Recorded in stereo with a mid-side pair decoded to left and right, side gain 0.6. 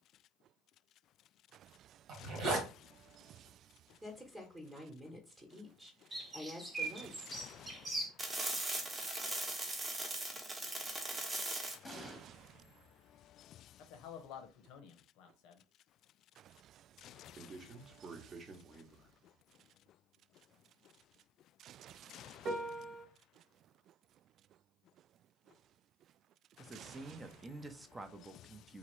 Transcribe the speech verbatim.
That's exactly nine minutes to each. And as for lunch, that's a hell of a lot of plutonium, Blount said. Conditions for efficient labor. It was a scene of indescribable confusion.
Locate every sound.
2.1 s a zipper: 60° right, 1.1 m
4.0 s a woman speaking: 20° right, 1.0 m
6.1 s a bird: 25° right, 1.1 m
8.2 s frying: 25° right, 0.9 m
11.8 s an explosion: 5° left, 1.0 m
13.8 s a man speaking: 70° left, 0.8 m
17.4 s a man speaking: 35° right, 0.9 m
22.4 s a piano: 55° right, 0.9 m
26.6 s a man speaking: 20° right, 0.5 m